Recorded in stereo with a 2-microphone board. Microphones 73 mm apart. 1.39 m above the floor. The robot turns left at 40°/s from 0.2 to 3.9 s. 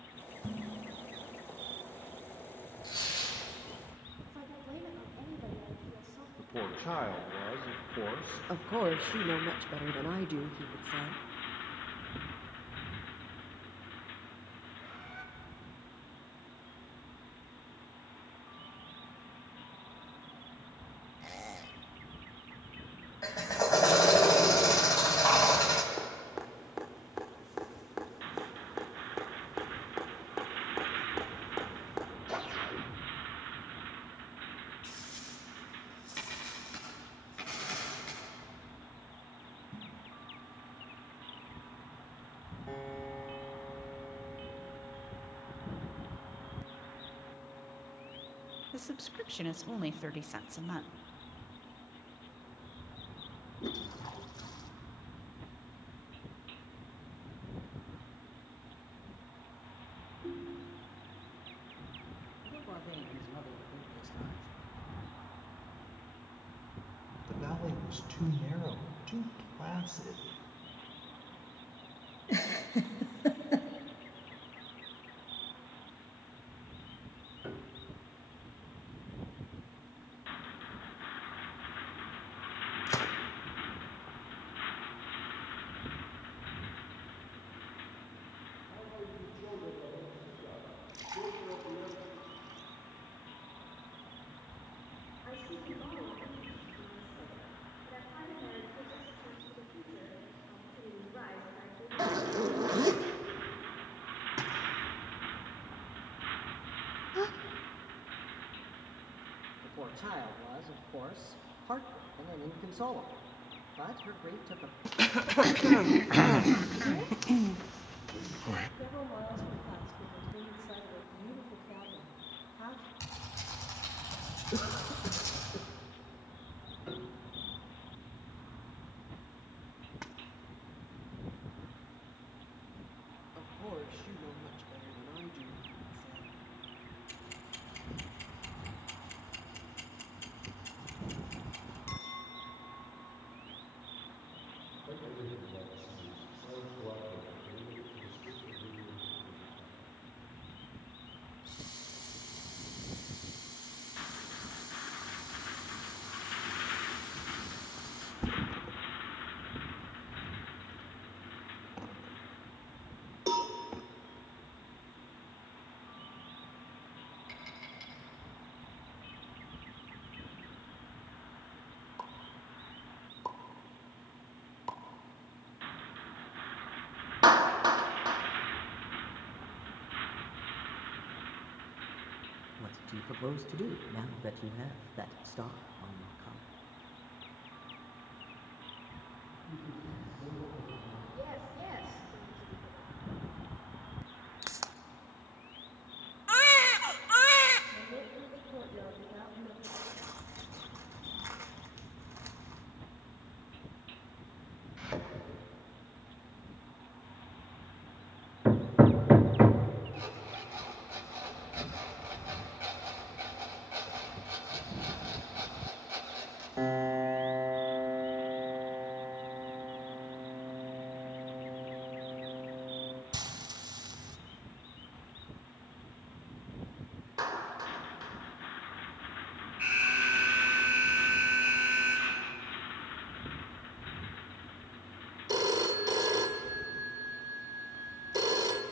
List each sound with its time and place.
0.4 s dishes clattering: 130° right, 3.5 m; by 1.3 s 165° right, 3.5 m
2.8 s tearing paper: 75° left (ahead or behind), 6 m
4.3 s a woman speaking: 45° right (ahead or behind), 3.5 m
6.4 s a man speaking: 20° left (ahead or behind), 1.7 m
8.5 s a woman speaking: 20° right (ahead or behind), 0.8 m
14.8 s a bird: 10° left (ahead or behind), 3 m
21.2 s a squeak: 5° right (ahead or behind), 0.9 m
23.2 s a drill: 55° left (ahead or behind), 3.5 m
26.0 s dripping: 5° right (ahead or behind), 1.5 m
32.3 s a whoosh: 10° right (ahead or behind), 1.3 m
34.8 s a dropped coin: 15° left (ahead or behind), 7.5 m
39.7 s dishes clattering: 20° right (ahead or behind), 5.5 m
42.7 s a piano: 10° left (ahead or behind), 1.6 m
48.7 s a woman speaking: centre (ahead or behind), 1.0 m
53.6 s a toilet flushing: 70° left (ahead or behind), 1.1 m
60.2 s a ringtone: 20° right (ahead or behind), 1.2 m
62.5 s a man speaking: 60° left (ahead or behind), 2 m
67.3 s a man speaking: centre (ahead or behind), 2 m
72.3 s a giggle: 45° left (ahead or behind), 1.1 m
77.4 s a piano: 25° right (ahead or behind), 0.9 m
82.9 s a gunshot: 45° left (ahead or behind), 0.5 m
88.7 s a man speaking: 60° left (ahead or behind), 5 m
90.9 s a splash: 65° right (ahead or behind), 3 m
95.2 s a woman speaking: 35° left (ahead or behind), 5 m
102.0 s a zipper: 65° right (ahead or behind), 2 m
104.4 s a splash: 45° right (ahead or behind), 5.5 m
107.1 s a gasp: 45° left (ahead or behind), 0.6 m
109.6 s a man speaking: 80° right, 1.7 m
114.8 s throat clearing: centre (ahead or behind), 0.6 m
118.8 s a woman speaking: 65° left (ahead or behind), 3 m
123.0 s typing on a keyboard: 40° left (ahead or behind), 8.5 m
124.5 s a cough: 65° left (ahead or behind), 1.6 m
126.9 s a piano: 10° right (ahead or behind), 1.1 m
130.0 s a splash: 5° right (ahead or behind), 1.4 m
133.3 s a woman speaking: 15° right (ahead or behind), 1.7 m
137.1 s ticking: 35° left (ahead or behind), 2 m
141.9 s a clink: 35° left (ahead or behind), 3.5 m
144.9 s a man speaking: 50° left (ahead or behind), 5.5 m
151.4 s a running tap: 80° left, 2.5 m
158.2 s a thud: 10° right (ahead or behind), 0.7 m
163.3 s a cowbell: 50° right (ahead or behind), 2.5 m
167.3 s tapping: 5° right (ahead or behind), 8 m
172.0 s a pop: 10° left (ahead or behind), 2.5 m
177.2 s a clap: 85° right, 1.8 m
182.6 s a man speaking: 30° right (ahead or behind), 1.6 m
189.5 s a man speaking: 60° left (ahead or behind), 7.5 m
191.2 s a woman speaking: 75° right (ahead or behind), 2.5 m
194.4 s a pop: 45° right (ahead or behind), 0.6 m
196.3 s a baby crying: 25° left (ahead or behind), 0.8 m
197.7 s a woman speaking: 40° right (ahead or behind), 3 m
199.6 s tearing paper: 35° right (ahead or behind), 0.9 m
204.8 s a thud: 10° right (ahead or behind), 3.5 m
208.4 s hammering: 25° right (ahead or behind), 0.9 m
209.9 s an alarm clock: 30° right (ahead or behind), 5 m
216.6 s a piano: 40° right (ahead or behind), 1.2 m
223.1 s frying: 75° right (ahead or behind), 0.7 m
227.2 s a clap: 60° right (ahead or behind), 4 m
229.6 s an alarm: 25° right (ahead or behind), 4 m
235.3 s a phone ringing: 65° right (ahead or behind), 1.7 m